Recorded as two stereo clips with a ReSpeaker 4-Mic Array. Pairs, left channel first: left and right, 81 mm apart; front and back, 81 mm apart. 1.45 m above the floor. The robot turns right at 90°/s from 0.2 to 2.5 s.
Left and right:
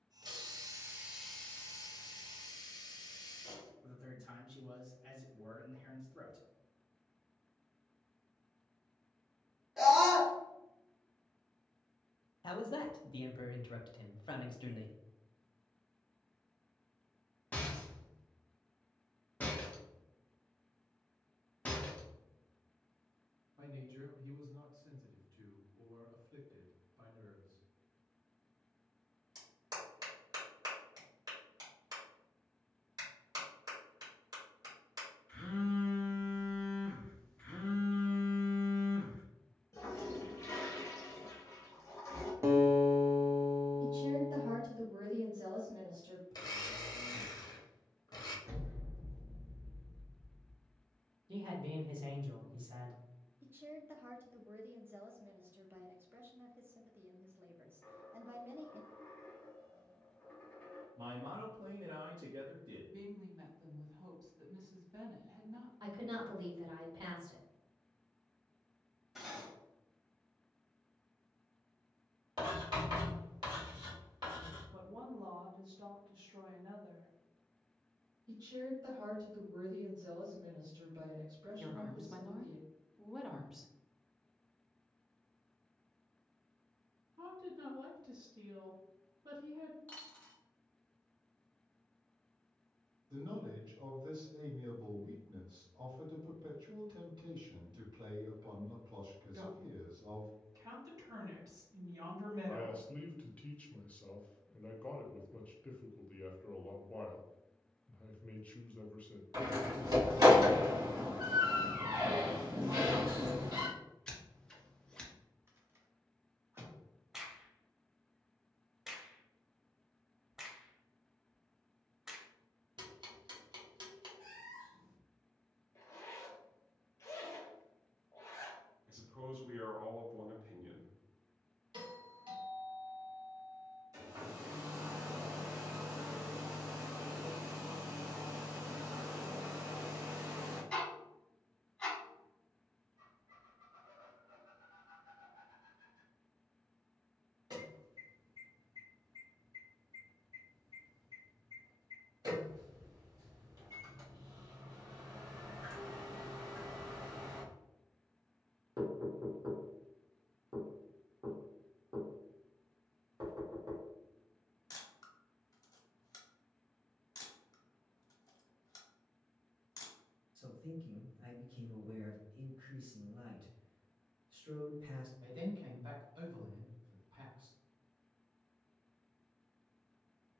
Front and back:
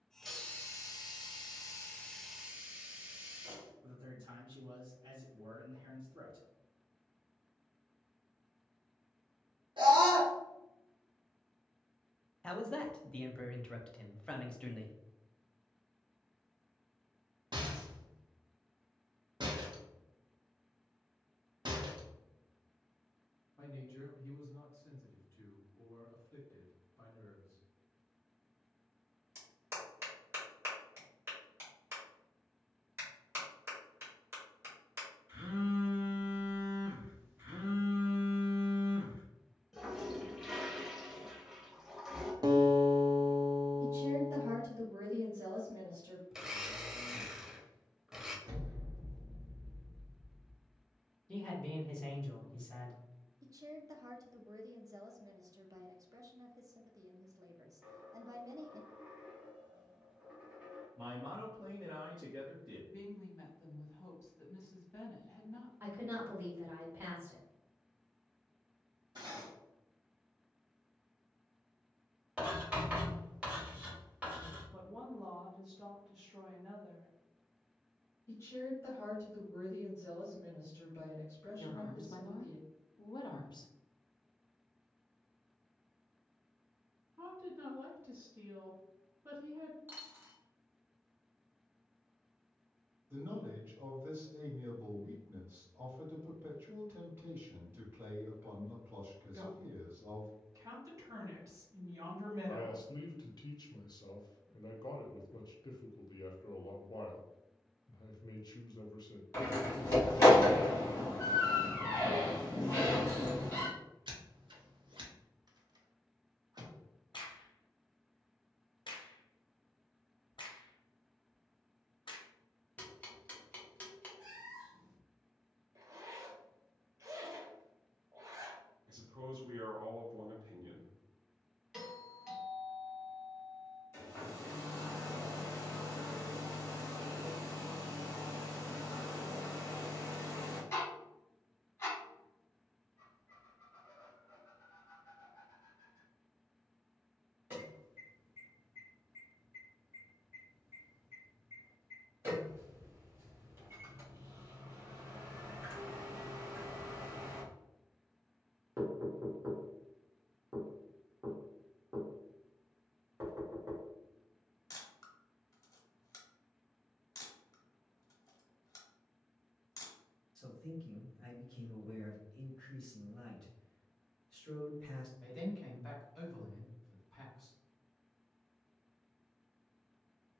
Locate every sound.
0.2 s a hiss: 90° right, 0.6 m; by 3.7 s 115° left, 0.6 m
3.8 s a man speaking: 175° right, 0.7 m
9.8 s a scream: 175° right, 0.7 m
12.4 s a man speaking: 80° left, 0.5 m
17.5 s a rattle: 160° left, 0.7 m
23.6 s a man speaking: 55° right, 1.7 m
29.4 s a clap: 120° right, 1.4 m
35.3 s a phone buzzing: 150° left, 1.1 m
39.7 s a toilet flushing: 100° left, 0.6 m
42.4 s a guitar: 145° right, 0.5 m
43.8 s a woman speaking: 115° right, 1.5 m
46.3 s a blender: 100° left, 0.5 m
48.5 s an explosion: 145° right, 0.8 m
51.3 s a man speaking: 80° right, 1.2 m
53.4 s a woman speaking: 150° right, 0.5 m
57.8 s a dropped coin: 125° left, 1.1 m
61.0 s a man speaking: 100° right, 1.0 m
62.9 s a woman speaking: 55° right, 1.3 m
65.8 s a woman speaking: 115° right, 1.3 m
69.2 s cutlery clinking: straight behind, 1.2 m
72.4 s writing: 105° right, 1.9 m
74.7 s a woman speaking: 100° right, 0.7 m
78.3 s a woman speaking: 55° right, 1.1 m
81.6 s a woman speaking: 5° right, 0.5 m
87.2 s a woman speaking: 115° right, 0.8 m
89.9 s a dropped coin: 150° left, 0.9 m
93.1 s a man speaking: 115° right, 1.6 m
99.3 s a woman speaking: 130° right, 1.3 m
102.4 s a man speaking: 20° left, 0.6 m
109.3 s a door slam: 60° right, 1.4 m
114.1 s scissors: 170° left, 0.7 m
115.5 s a rattle: 150° right, 0.6 m
117.1 s a crack: 5° right, 0.6 m
122.8 s ticking: 70° right, 0.8 m
124.2 s a cat meowing: 120° right, 1.3 m
125.8 s a zipper: 140° left, 0.5 m
128.9 s a man speaking: 160° right, 0.7 m
131.7 s a doorbell: 95° right, 1.0 m
133.9 s a hair dryer: 50° right, 1.1 m
140.7 s ticking: 25° left, 1.1 m
143.0 s a squeak: 60° right, 2.0 m
147.5 s an alarm: 115° right, 1.6 m
152.4 s a microwave: 125° right, 1.3 m
158.8 s knocking: 120° right, 1.1 m
164.7 s a camera shutter: 50° left, 0.7 m
170.3 s a man speaking: 85° right, 1.4 m
175.2 s a man speaking: 85° right, 1.1 m